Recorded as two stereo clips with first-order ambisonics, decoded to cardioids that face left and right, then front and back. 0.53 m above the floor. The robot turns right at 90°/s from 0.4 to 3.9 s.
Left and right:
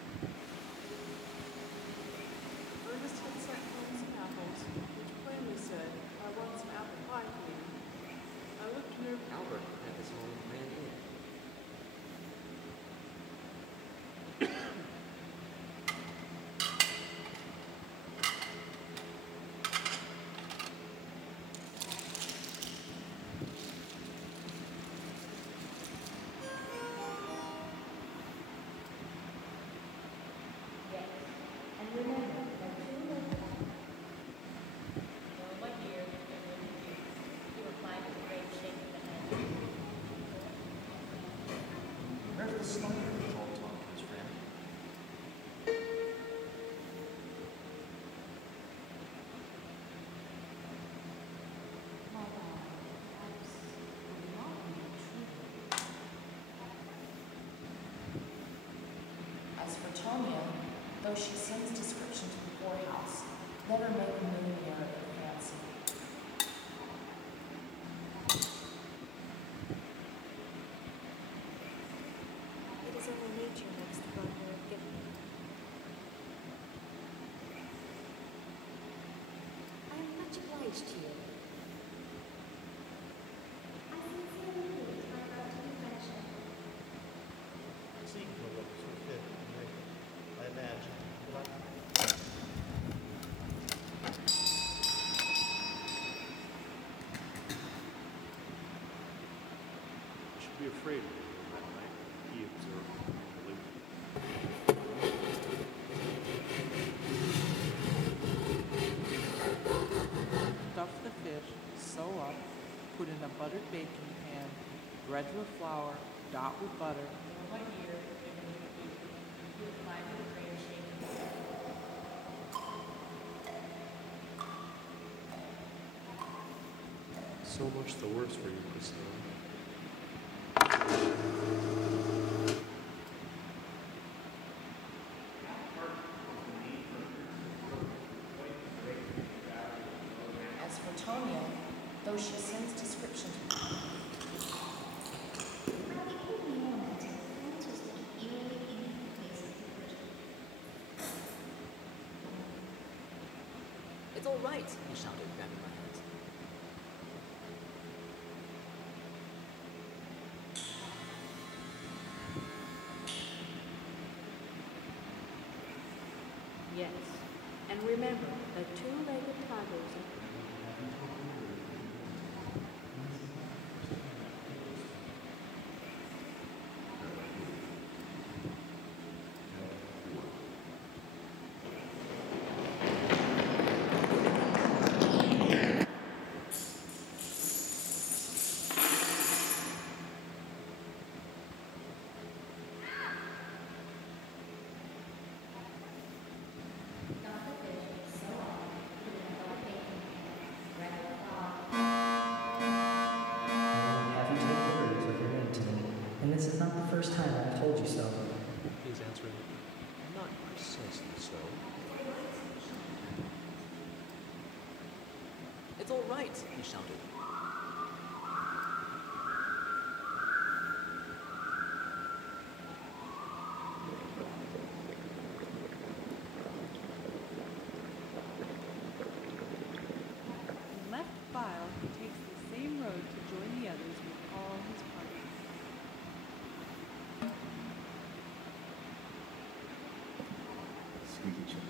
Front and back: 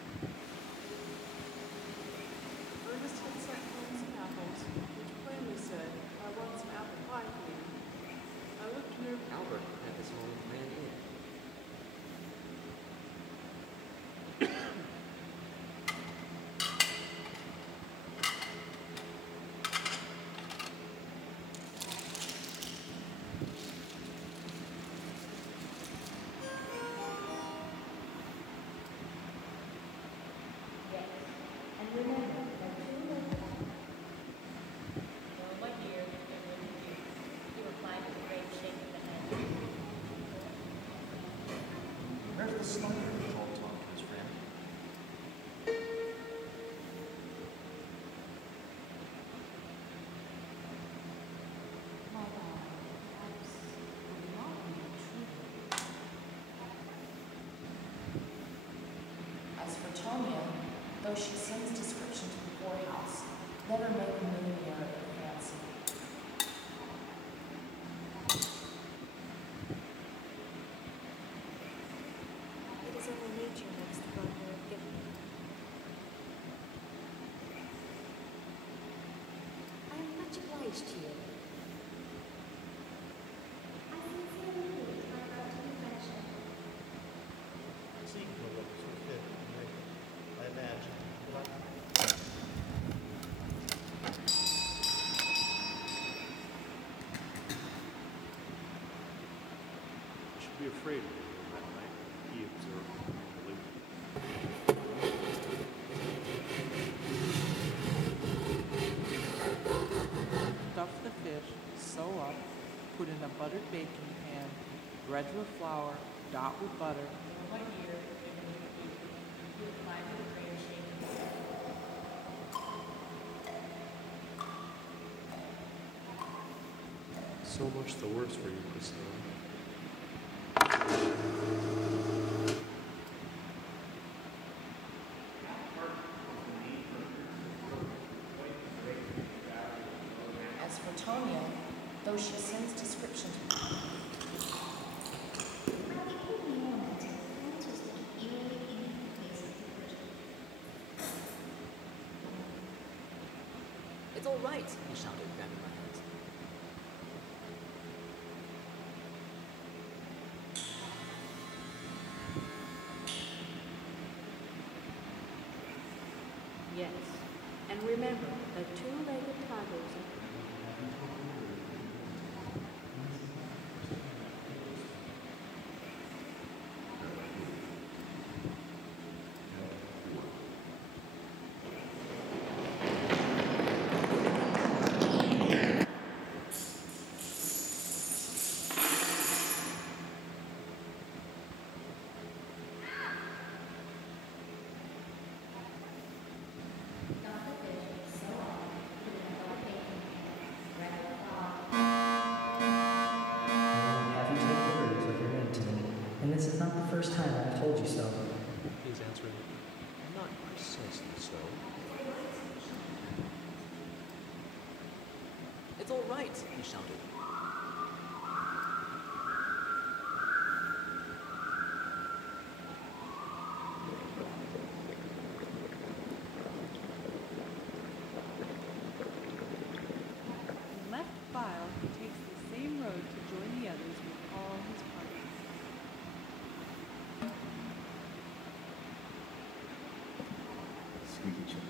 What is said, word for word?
Ernest had sent home some apples, which plainly said, "I want some apple pie, please." I looked near Albert at this moment ran in. Though she sends description to the poorhouse, let her make a millionaire of her fancy. It is only nature makes the gardener of giving. I am much obliged to you. I sincerely believe my gratitude and affection. Seek no looks so fit and make I imagine. What? You should be afraid of him that night, he observed calmly. Stuff the fish, sew up, put in a buttered baking pan, bread with flour, dot with butter. In one year, you apply to the grain shape. So much the worse for you, Priscilla. As for Tonya, though she sends description to me. It's all right, he shouted, grabbing my hands. Yes, and remember that two-legged tigers are... And this is not the first time I've told you so. He's answering, not precisely so. It's all right, he shouted. Left file, he takes the same road to join the others with all his party. Speak each other.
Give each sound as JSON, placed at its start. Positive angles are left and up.
{"t": 2.9, "sound": "a woman speaking", "azimuth_deg": 5, "distance_m": 1.9}
{"t": 9.3, "sound": "a man speaking", "azimuth_deg": -165, "distance_m": 1.9}
{"t": 14.4, "sound": "a cough", "azimuth_deg": -145, "distance_m": 1.0}
{"t": 15.9, "sound": "dishes clattering", "azimuth_deg": -65, "distance_m": 0.8}
{"t": 21.5, "sound": "crumpling", "azimuth_deg": -100, "distance_m": 4.0}
{"t": 26.4, "sound": "a ringtone", "azimuth_deg": -10, "distance_m": 7.5}
{"t": 30.8, "sound": "a woman speaking", "azimuth_deg": -10, "distance_m": 3.0}
{"t": 33.3, "sound": "a thud", "azimuth_deg": -60, "distance_m": 0.6}
{"t": 35.3, "sound": "a woman speaking", "azimuth_deg": -170, "distance_m": 3.0}
{"t": 39.1, "sound": "a child speaking", "azimuth_deg": 110, "distance_m": 2.0}
{"t": 42.4, "sound": "a man speaking", "azimuth_deg": -165, "distance_m": 3.0}
{"t": 45.7, "sound": "a piano", "azimuth_deg": 65, "distance_m": 1.2}
{"t": 52.1, "sound": "a woman speaking", "azimuth_deg": -140, "distance_m": 4.0}
{"t": 55.7, "sound": "a clap", "azimuth_deg": 100, "distance_m": 0.8}
{"t": 59.6, "sound": "a woman speaking", "azimuth_deg": 90, "distance_m": 3.5}
{"t": 65.9, "sound": "a crack", "azimuth_deg": 55, "distance_m": 1.3}
{"t": 72.8, "sound": "a woman speaking", "azimuth_deg": 55, "distance_m": 1.3}
{"t": 74.9, "sound": "a thud", "azimuth_deg": 20, "distance_m": 3.0}
{"t": 79.9, "sound": "a woman speaking", "azimuth_deg": -85, "distance_m": 1.9}
{"t": 83.9, "sound": "a woman speaking", "azimuth_deg": 135, "distance_m": 6.0}
{"t": 88.1, "sound": "a man speaking", "azimuth_deg": 25, "distance_m": 2.0}
{"t": 90.7, "sound": "a crack", "azimuth_deg": 140, "distance_m": 0.6}
{"t": 94.3, "sound": "a bell", "azimuth_deg": 60, "distance_m": 7.5}
{"t": 97.0, "sound": "a zipper", "azimuth_deg": 25, "distance_m": 3.0}
{"t": 100.3, "sound": "a man speaking", "azimuth_deg": -85, "distance_m": 1.1}
{"t": 104.2, "sound": "cutlery clinking", "azimuth_deg": 120, "distance_m": 1.0}
{"t": 110.8, "sound": "a woman speaking", "azimuth_deg": -165, "distance_m": 0.7}
{"t": 117.2, "sound": "a woman speaking", "azimuth_deg": 5, "distance_m": 4.5}
{"t": 121.0, "sound": "an explosion", "azimuth_deg": 10, "distance_m": 1.5}
{"t": 122.5, "sound": "ticking", "azimuth_deg": -45, "distance_m": 4.5}
{"t": 127.4, "sound": "a man speaking", "azimuth_deg": -105, "distance_m": 1.5}
{"t": 130.6, "sound": "a drill", "azimuth_deg": 75, "distance_m": 0.6}
{"t": 135.4, "sound": "a man speaking", "azimuth_deg": 150, "distance_m": 7.5}
{"t": 140.6, "sound": "a woman speaking", "azimuth_deg": -165, "distance_m": 3.0}
{"t": 143.5, "sound": "chewing", "azimuth_deg": -165, "distance_m": 5.0}
{"t": 145.9, "sound": "a woman speaking", "azimuth_deg": -25, "distance_m": 8.0}
{"t": 150.6, "sound": "cutlery clinking", "azimuth_deg": 20, "distance_m": 4.0}
{"t": 152.2, "sound": "a snare drum", "azimuth_deg": 180, "distance_m": 8.5}
{"t": 154.2, "sound": "a man speaking", "azimuth_deg": 130, "distance_m": 1.3}
{"t": 160.6, "sound": "a buzzer", "azimuth_deg": 175, "distance_m": 8.0}
{"t": 166.7, "sound": "a woman speaking", "azimuth_deg": 105, "distance_m": 1.7}
{"t": 170.2, "sound": "a man speaking", "azimuth_deg": 30, "distance_m": 4.0}
{"t": 177.0, "sound": "a man speaking", "azimuth_deg": 165, "distance_m": 5.0}
{"t": 181.7, "sound": "running footsteps", "azimuth_deg": 100, "distance_m": 6.5}
{"t": 186.5, "sound": "a dropped coin", "azimuth_deg": 105, "distance_m": 5.5}
{"t": 192.8, "sound": "a shout", "azimuth_deg": 65, "distance_m": 5.0}
{"t": 197.2, "sound": "a woman speaking", "azimuth_deg": 15, "distance_m": 7.5}
{"t": 201.7, "sound": "a fire alarm", "azimuth_deg": -175, "distance_m": 8.0}
{"t": 203.7, "sound": "a man speaking", "azimuth_deg": -90, "distance_m": 3.5}
{"t": 208.8, "sound": "a man speaking", "azimuth_deg": 15, "distance_m": 1.3}
{"t": 211.8, "sound": "a man speaking", "azimuth_deg": 30, "distance_m": 8.0}
{"t": 215.8, "sound": "a man speaking", "azimuth_deg": 55, "distance_m": 1.1}
{"t": 217.1, "sound": "a bird", "azimuth_deg": 40, "distance_m": 9.5}
{"t": 223.7, "sound": "boiling", "azimuth_deg": -45, "distance_m": 1.5}
{"t": 230.7, "sound": "a woman speaking", "azimuth_deg": 45, "distance_m": 0.7}
{"t": 237.2, "sound": "a snare drum", "azimuth_deg": 55, "distance_m": 1.9}
{"t": 240.2, "sound": "a squeak", "azimuth_deg": -50, "distance_m": 1.5}